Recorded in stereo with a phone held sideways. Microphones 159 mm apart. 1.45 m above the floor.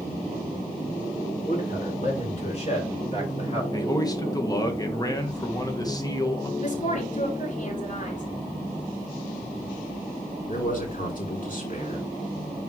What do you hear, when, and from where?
1.4 s a man speaking: 55° left (ahead or behind), 4 m; by 3.6 s 45° left (ahead or behind), 5 m
3.7 s a man speaking: 25° left (ahead or behind), 1.6 m
6.6 s a woman speaking: 50° left (ahead or behind), 3.5 m
10.5 s a man speaking: 55° left (ahead or behind), 4 m